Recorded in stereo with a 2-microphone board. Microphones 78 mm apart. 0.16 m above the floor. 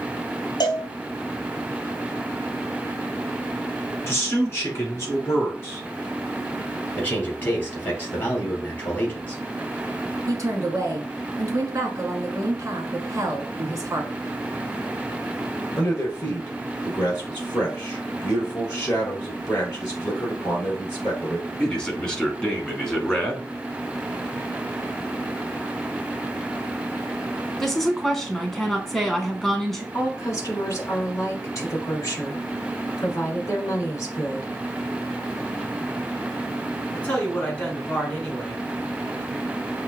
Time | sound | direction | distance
0.6 | a cowbell | 55° left (ahead or behind) | 2.5 m
4.1 | a man speaking | 35° left (ahead or behind) | 2 m
7.0 | a man speaking | 30° left (ahead or behind) | 3 m
10.3 | a woman speaking | 45° right (ahead or behind) | 1.4 m
15.8 | a man speaking | 40° left (ahead or behind) | 3 m
21.6 | a man speaking | 10° left (ahead or behind) | 1.3 m
27.6 | a woman speaking | 5° left (ahead or behind) | 1.1 m
29.9 | a woman speaking | 40° left (ahead or behind) | 2 m
36.9 | a man speaking | 20° left (ahead or behind) | 2 m